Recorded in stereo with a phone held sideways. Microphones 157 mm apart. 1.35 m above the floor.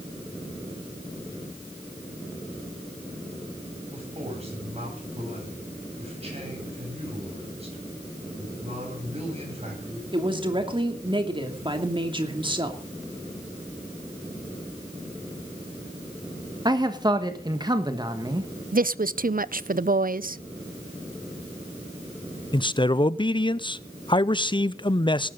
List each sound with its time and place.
3.9 s a man speaking: 40° right (ahead or behind), 9 m
10.1 s a woman speaking: 30° right (ahead or behind), 2.5 m
16.6 s a man speaking: 25° right (ahead or behind), 1.4 m
18.7 s a woman speaking: 65° right (ahead or behind), 0.6 m
22.5 s a man speaking: 30° left (ahead or behind), 0.5 m